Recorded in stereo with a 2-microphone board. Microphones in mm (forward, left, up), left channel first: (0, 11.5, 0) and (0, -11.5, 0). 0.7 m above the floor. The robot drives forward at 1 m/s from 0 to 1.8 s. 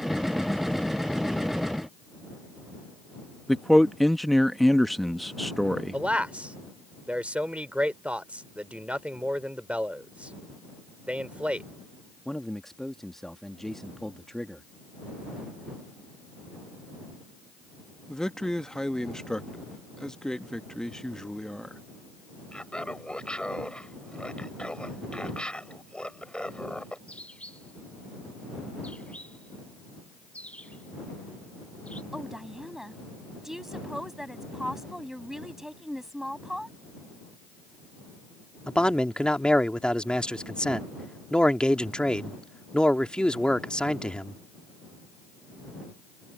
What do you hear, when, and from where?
3.5 s a man speaking: 5° left (ahead or behind)
5.9 s a man speaking: 70° right (ahead or behind)
12.2 s a man speaking: 20° left (ahead or behind)
18.1 s a man speaking: 30° left (ahead or behind)
22.5 s laughter: 40° left (ahead or behind)
27.1 s a bird: 65° left (ahead or behind)
32.1 s a woman speaking: 20° right (ahead or behind)
38.7 s a man speaking: 40° left (ahead or behind)